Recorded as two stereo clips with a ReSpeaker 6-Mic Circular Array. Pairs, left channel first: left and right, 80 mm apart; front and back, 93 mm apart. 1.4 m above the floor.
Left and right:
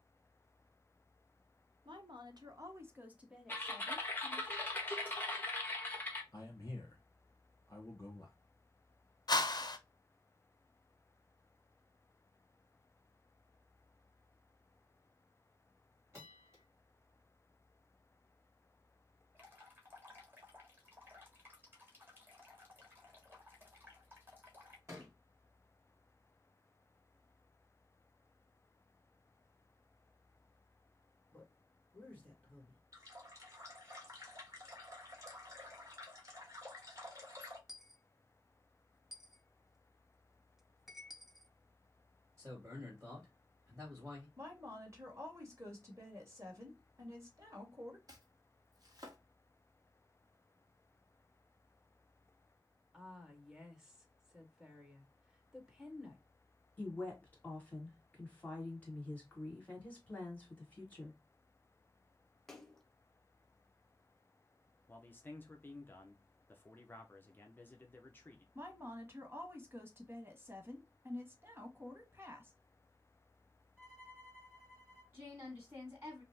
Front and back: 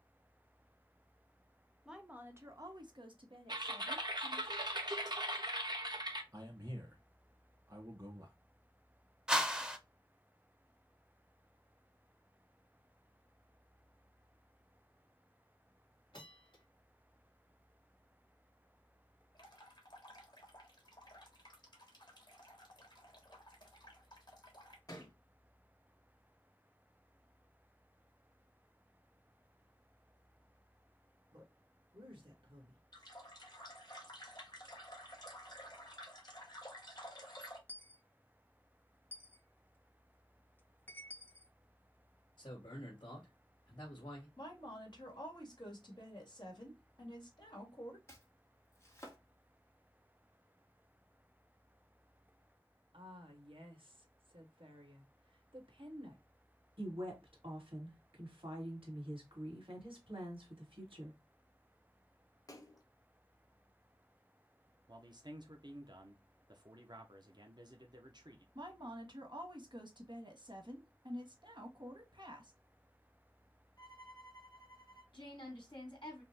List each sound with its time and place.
1.9 s a woman speaking: 100° right, 1.1 m; by 4.5 s 165° left, 1.9 m
3.5 s typing on a keyboard: 155° left, 0.9 m
6.3 s a man speaking: 125° left, 1.4 m
9.3 s a whoosh: 100° left, 0.6 m
16.1 s a bell: 35° right, 2 m
19.4 s dripping: 30° right, 1.4 m
24.9 s a thud: 45° right, 2.5 m
31.3 s a man speaking: 160° left, 1.5 m
32.9 s a running tap: 40° right, 1.5 m
37.7 s a dropped coin: 15° right, 0.6 m
42.4 s a man speaking: 35° right, 2.5 m
44.4 s a woman speaking: 40° right, 2 m
48.1 s chopping: 60° right, 1.2 m
52.9 s a woman speaking: 175° right, 1.4 m
56.8 s a woman speaking: 160° left, 2 m
62.5 s a splash: 10° left, 0.8 m
64.9 s a man speaking: 150° left, 0.7 m
68.5 s a woman speaking: 150° right, 1.4 m
73.8 s a violin: 30° right, 1.9 m
75.1 s a woman speaking: 30° right, 2.5 m